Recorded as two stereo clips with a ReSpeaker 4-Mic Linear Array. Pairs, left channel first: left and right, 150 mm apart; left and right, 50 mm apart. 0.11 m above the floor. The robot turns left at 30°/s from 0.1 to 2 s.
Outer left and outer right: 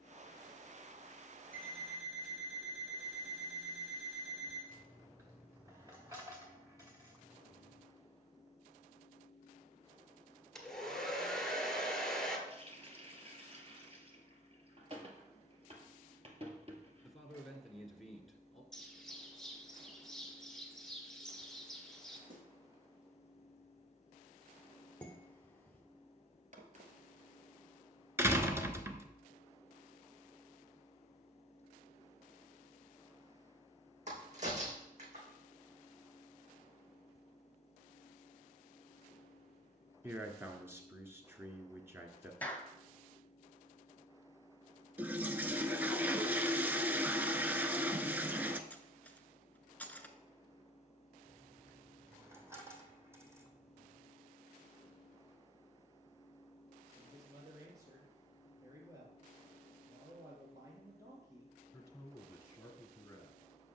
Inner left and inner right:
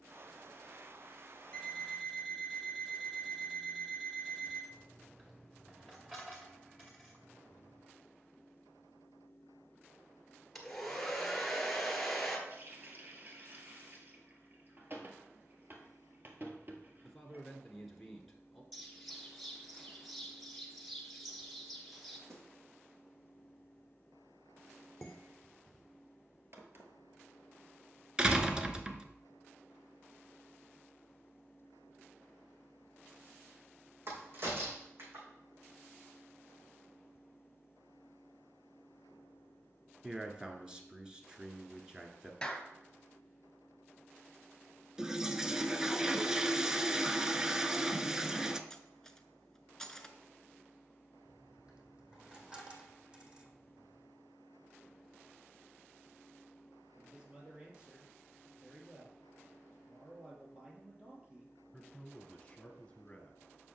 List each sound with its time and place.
1.5 s an alarm clock: 10° left (ahead or behind), 3.5 m; by 4.6 s 5° right (ahead or behind), 3.5 m
4.7 s a dropped coin: 20° right (ahead or behind), 2.5 m
10.6 s a hair dryer: 5° left (ahead or behind), 1.6 m
12.5 s a running tap: 40° right (ahead or behind), 1.6 m
17.0 s a man speaking: centre (ahead or behind), 1.5 m
18.7 s a bird: 5° left (ahead or behind), 1.4 m
22.3 s a snare drum: 65° right (ahead or behind), 2.5 m
25.0 s dishes clattering: 10° left (ahead or behind), 1.4 m
26.5 s a crack: 55° right (ahead or behind), 1.4 m
28.2 s a door slam: 15° right (ahead or behind), 0.8 m
34.1 s a crack: 50° right (ahead or behind), 3 m
40.0 s a man speaking: 15° right (ahead or behind), 1.1 m
42.4 s a clap: 10° left (ahead or behind), 1.2 m
45.0 s a toilet flushing: 10° right (ahead or behind), 0.6 m
48.7 s cutlery clinking: 10° left (ahead or behind), 0.7 m
51.2 s a dropped coin: 15° right (ahead or behind), 1.8 m
57.0 s a man speaking: 20° right (ahead or behind), 2.5 m
61.7 s a man speaking: 20° left (ahead or behind), 1.5 m